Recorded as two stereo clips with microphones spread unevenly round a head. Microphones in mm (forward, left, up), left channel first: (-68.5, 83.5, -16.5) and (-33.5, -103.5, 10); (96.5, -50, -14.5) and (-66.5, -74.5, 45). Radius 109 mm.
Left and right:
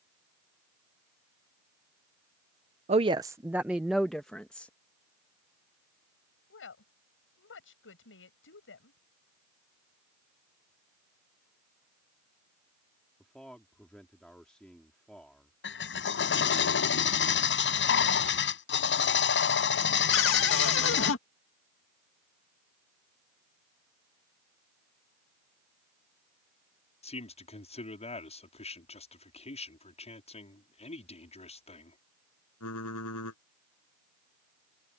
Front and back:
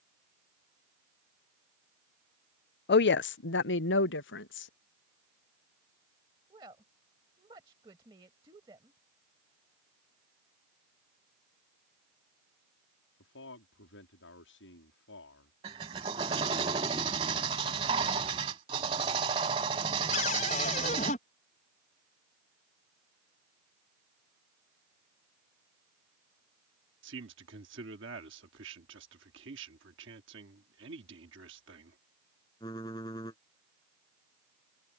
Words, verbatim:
Oh, yes, that made no difference. Well, much good may it do them. The fog prevented our seeing far. Seems to consider that a sufficient justification for chancing any dangerous thing.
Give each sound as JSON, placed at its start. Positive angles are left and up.
{"t": 2.9, "sound": "a woman speaking", "azimuth_deg": -25}
{"t": 6.5, "sound": "a woman speaking", "azimuth_deg": 120}
{"t": 13.2, "sound": "a man speaking", "azimuth_deg": 10}
{"t": 15.6, "sound": "a drill", "azimuth_deg": 125}
{"t": 20.1, "sound": "a cupboard door", "azimuth_deg": 75}
{"t": 27.0, "sound": "a man speaking", "azimuth_deg": 160}
{"t": 32.6, "sound": "typing on a keyboard", "azimuth_deg": 85}